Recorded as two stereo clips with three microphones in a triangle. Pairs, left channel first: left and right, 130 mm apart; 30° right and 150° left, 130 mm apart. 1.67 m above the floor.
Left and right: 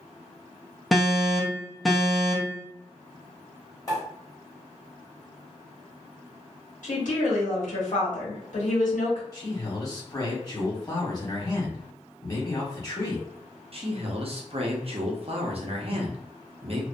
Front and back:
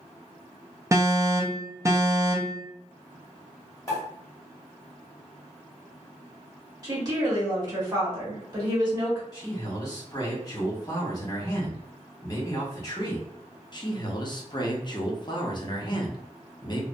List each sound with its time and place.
0.9 s an alarm: 175° right, 0.6 m
3.9 s a pop: 30° left, 1.2 m
6.8 s a woman speaking: 90° left, 1.4 m
9.3 s a man speaking: 30° left, 1.2 m
13.7 s a man speaking: 75° right, 0.7 m